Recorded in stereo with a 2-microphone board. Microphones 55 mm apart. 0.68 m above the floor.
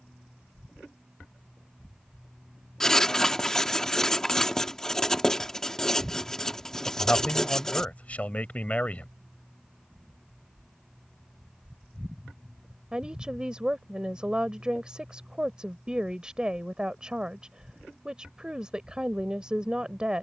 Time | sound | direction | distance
2.8 | writing | 10° left (ahead or behind) | ?
6.8 | a man speaking | 25° left (ahead or behind) | ?
12.9 | a woman speaking | 15° right (ahead or behind) | ?